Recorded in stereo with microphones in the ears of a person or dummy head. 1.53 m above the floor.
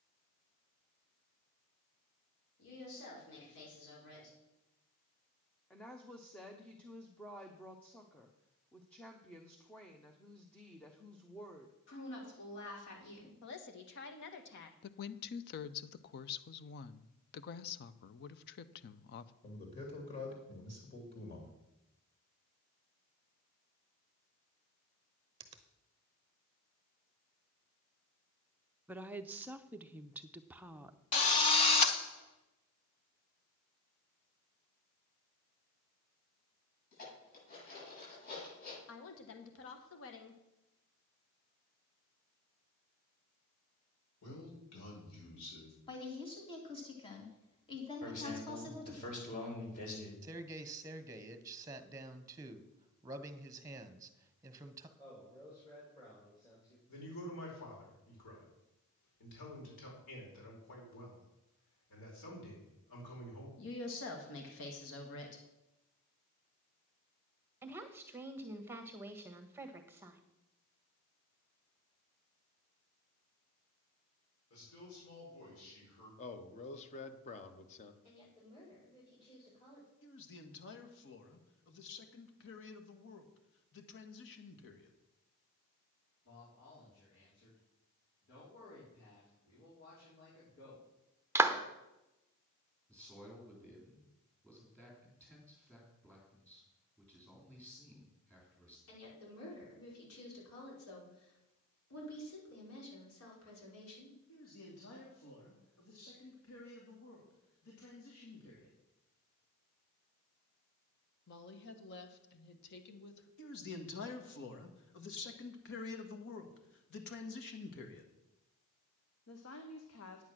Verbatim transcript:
You yourself make faces over it. And as was said, he to his bride brought succor, with champions twain, at whose deed, at whose word grown-ups will laugh at you. Felicity tried another tack. But when two-thirds of the course was won, the grasshopper would have tripped him off from the Petrograd Municipal Duma. But I had suffered him to depart. I wanted them to put off the wedding. Well done, Yusuf. By the use of the acousticon, it then For becomes example, possible the to... first dwelling we visited. Sergei Sergeyich sat down too, rubbing his hands, and from time... Oh, roast red brownie sounds... Then you go to my father, he cried, and tell him to tell Aunt that I'm quite well, and that someday I'm coming home. You yourself make faces over it. And how strange an infatuation on Frederick's side. A still small voice she heard. Oh, rose red brown would sound. And yet the murder, if you choose to call it. Here's the entire flora of the second period of the world, the transition period. Bob Ollinger answered, "Don't worry, Pat. We will watch him like a goat." The soil within was of that intense fat blackness which is only seen after a... And yet the murder, if you choose to call it so, would be simply a measure of self-preservation. Here's the entire flora of the second period of the world, the transition period. Molly had left and had taken with her... Here's the entire flora of the second period of the world, the transition period. The Siamese cast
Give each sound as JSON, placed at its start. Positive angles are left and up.
{"t": 2.6, "sound": "a woman speaking", "side_deg": 70, "distance_m": 5.5}
{"t": 5.7, "sound": "a woman speaking", "side_deg": 5, "distance_m": 0.8}
{"t": 11.9, "sound": "a woman speaking", "side_deg": 65, "distance_m": 3.5}
{"t": 13.4, "sound": "a woman speaking", "side_deg": 65, "distance_m": 1.5}
{"t": 14.8, "sound": "a woman speaking", "side_deg": 55, "distance_m": 0.7}
{"t": 19.4, "sound": "a man speaking", "side_deg": 40, "distance_m": 2.5}
{"t": 25.4, "sound": "a finger snap", "side_deg": -25, "distance_m": 0.7}
{"t": 28.9, "sound": "a woman speaking", "side_deg": -5, "distance_m": 0.5}
{"t": 31.1, "sound": "a drill", "side_deg": 25, "distance_m": 0.5}
{"t": 36.9, "sound": "dishes clattering", "side_deg": 50, "distance_m": 7.5}
{"t": 38.9, "sound": "a woman speaking", "side_deg": 75, "distance_m": 1.1}
{"t": 44.2, "sound": "a man speaking", "side_deg": 90, "distance_m": 6.5}
{"t": 45.9, "sound": "a woman speaking", "side_deg": 30, "distance_m": 2.5}
{"t": 48.0, "sound": "a man speaking", "side_deg": 45, "distance_m": 5.0}
{"t": 50.2, "sound": "a man speaking", "side_deg": -20, "distance_m": 0.9}
{"t": 55.0, "sound": "a man speaking", "side_deg": 20, "distance_m": 2.5}
{"t": 56.9, "sound": "a man speaking", "side_deg": 75, "distance_m": 5.0}
{"t": 63.6, "sound": "a woman speaking", "side_deg": 75, "distance_m": 1.6}
{"t": 67.6, "sound": "a woman speaking", "side_deg": -10, "distance_m": 1.3}
{"t": 74.5, "sound": "a man speaking", "side_deg": 85, "distance_m": 6.5}
{"t": 76.2, "sound": "a man speaking", "side_deg": 35, "distance_m": 1.1}
{"t": 78.0, "sound": "a woman speaking", "side_deg": 30, "distance_m": 6.0}
{"t": 80.0, "sound": "a man speaking", "side_deg": 70, "distance_m": 1.7}
{"t": 86.2, "sound": "a man speaking", "side_deg": 75, "distance_m": 4.0}
{"t": 91.3, "sound": "a clap", "side_deg": -10, "distance_m": 0.7}
{"t": 92.9, "sound": "a man speaking", "side_deg": 5, "distance_m": 3.5}
{"t": 98.9, "sound": "a woman speaking", "side_deg": 90, "distance_m": 5.0}
{"t": 104.3, "sound": "a man speaking", "side_deg": 80, "distance_m": 2.5}
{"t": 111.3, "sound": "a woman speaking", "side_deg": 60, "distance_m": 1.7}
{"t": 113.4, "sound": "a man speaking", "side_deg": 65, "distance_m": 1.7}
{"t": 119.3, "sound": "a woman speaking", "side_deg": 80, "distance_m": 1.1}